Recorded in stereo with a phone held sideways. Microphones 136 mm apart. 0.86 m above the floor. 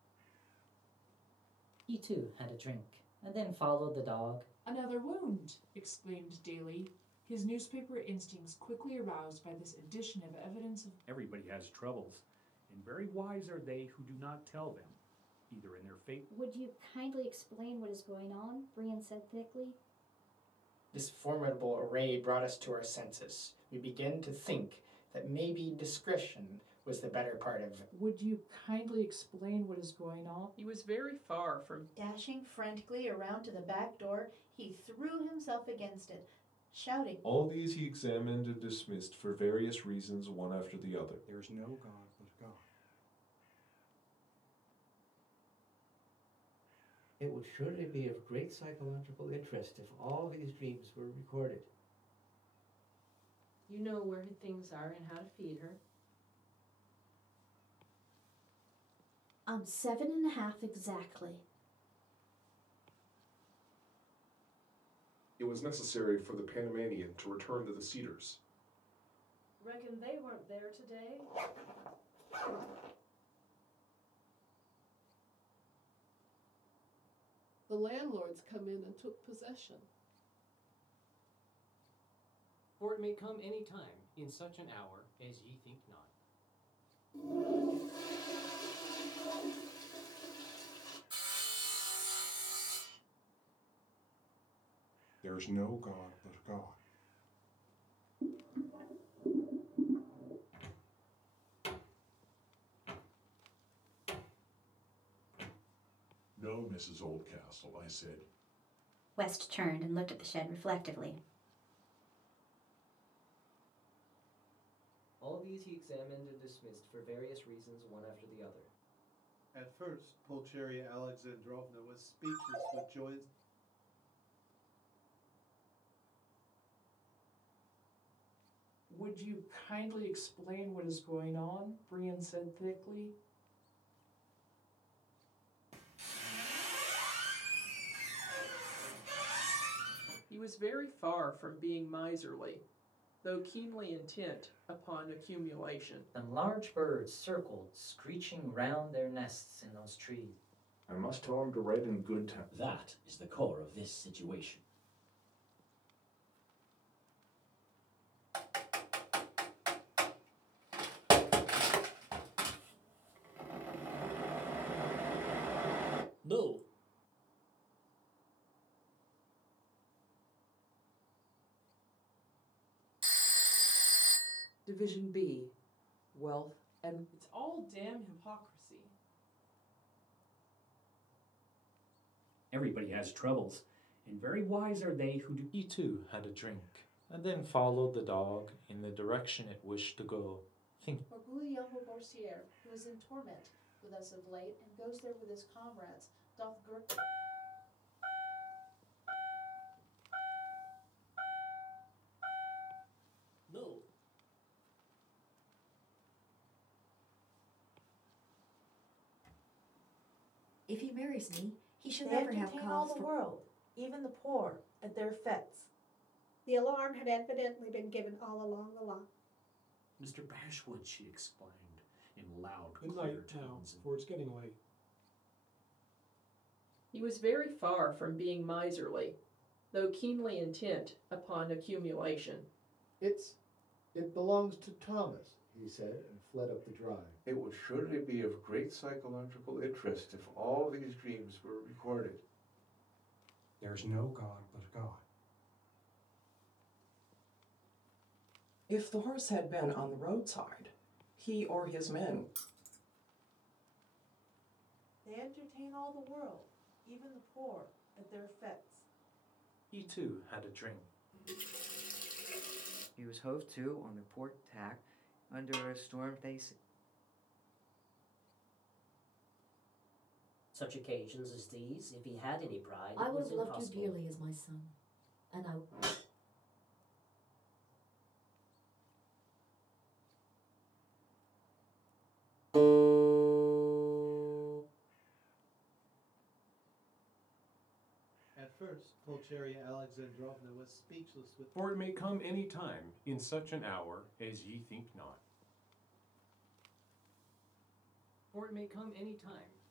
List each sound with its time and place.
1.9 s a man speaking: 40° right (ahead or behind), 0.9 m
4.7 s a woman speaking: 45° left (ahead or behind), 1.0 m
11.1 s a man speaking: 10° right (ahead or behind), 0.5 m
16.3 s a woman speaking: 40° right (ahead or behind), 0.9 m
20.9 s a man speaking: 40° right (ahead or behind), 1.4 m
27.9 s a woman speaking: 30° right (ahead or behind), 0.6 m
30.6 s a woman speaking: 5° right (ahead or behind), 0.6 m
32.0 s a woman speaking: 65° right (ahead or behind), 1.1 m
37.2 s a man speaking: 45° left (ahead or behind), 0.8 m
41.3 s a man speaking: 55° right (ahead or behind), 0.6 m
47.2 s a man speaking: 55° right (ahead or behind), 1.1 m
53.7 s a woman speaking: 5° left (ahead or behind), 1.1 m
59.5 s a woman speaking: 35° right (ahead or behind), 0.9 m
65.4 s a man speaking: 15° right (ahead or behind), 1.2 m
69.6 s a woman speaking: 60° right (ahead or behind), 1.0 m
71.2 s a zipper: 50° left (ahead or behind), 0.7 m
77.7 s a woman speaking: 55° right (ahead or behind), 0.6 m
82.8 s a man speaking: 40° left (ahead or behind), 0.7 m
87.1 s a toilet flushing: 25° left (ahead or behind), 0.6 m
91.1 s sawing: 35° right (ahead or behind), 1.3 m
95.2 s a man speaking: 65° left (ahead or behind), 0.7 m
98.2 s boiling: 50° right (ahead or behind), 0.6 m
100.5 s a cupboard door: 50° left (ahead or behind), 0.7 m
106.4 s a man speaking: 25° right (ahead or behind), 1.2 m
109.2 s a woman speaking: 5° right (ahead or behind), 1.0 m
115.2 s a man speaking: 30° left (ahead or behind), 0.9 m
119.5 s a man speaking: 20° right (ahead or behind), 0.7 m
122.2 s a ringtone: 60° right (ahead or behind), 1.3 m
128.9 s a woman speaking: 20° left (ahead or behind), 1.1 m
135.7 s a squeak: 55° right (ahead or behind), 0.8 m
140.3 s a woman speaking: 20° left (ahead or behind), 0.6 m
146.1 s a man speaking: 25° right (ahead or behind), 1.5 m
150.9 s a man speaking: 30° left (ahead or behind), 1.3 m
152.5 s a man speaking: 30° right (ahead or behind), 1.4 m
158.3 s typing on a keyboard: 30° right (ahead or behind), 1.4 m
161.7 s boiling: 15° right (ahead or behind), 0.7 m
166.2 s a man speaking: 40° right (ahead or behind), 0.6 m
173.0 s a phone ringing: 35° right (ahead or behind), 0.8 m
174.7 s a woman speaking: 25° left (ahead or behind), 0.6 m
177.1 s a woman speaking: 5° right (ahead or behind), 0.9 m
182.5 s a man speaking: 65° right (ahead or behind), 0.8 m
185.5 s a man speaking: 40° left (ahead or behind), 0.5 m
191.1 s a woman speaking: 25° left (ahead or behind), 0.9 m
196.9 s a chime: 40° right (ahead or behind), 1.0 m
203.5 s a man speaking: 15° left (ahead or behind), 0.9 m
209.2 s a camera shutter: 20° left (ahead or behind), 0.6 m
210.7 s a woman speaking: 5° right (ahead or behind), 1.2 m
212.0 s a woman speaking: 25° right (ahead or behind), 1.4 m
216.5 s a woman speaking: 50° left (ahead or behind), 0.6 m
220.0 s a man speaking: 20° right (ahead or behind), 0.8 m
222.8 s a man speaking: 45° right (ahead or behind), 0.6 m
226.9 s a woman speaking: 15° right (ahead or behind), 0.9 m
233.0 s a man speaking: 65° right (ahead or behind), 0.9 m
237.3 s a man speaking: 25° right (ahead or behind), 1.3 m
243.6 s a man speaking: 40° right (ahead or behind), 1.1 m
248.7 s a woman speaking: 30° left (ahead or behind), 1.3 m
252.3 s keys jangling: 50° right (ahead or behind), 0.7 m
255.1 s a woman speaking: 20° right (ahead or behind), 1.4 m
259.7 s a man speaking: 15° left (ahead or behind), 0.8 m
261.1 s a running tap: 80° left, 0.5 m
263.0 s a man speaking: 10° right (ahead or behind), 0.5 m
265.5 s a snare drum: 30° left (ahead or behind), 0.9 m
270.5 s a man speaking: 30° left (ahead or behind), 0.9 m
273.0 s a woman speaking: 35° right (ahead or behind), 1.3 m
275.7 s a whoosh: 30° right (ahead or behind), 1.2 m
282.5 s a guitar: 40° right (ahead or behind), 1.4 m
288.4 s a man speaking: 20° right (ahead or behind), 0.6 m
291.6 s a man speaking: 20° left (ahead or behind), 0.6 m
298.3 s a man speaking: centre (ahead or behind), 1.2 m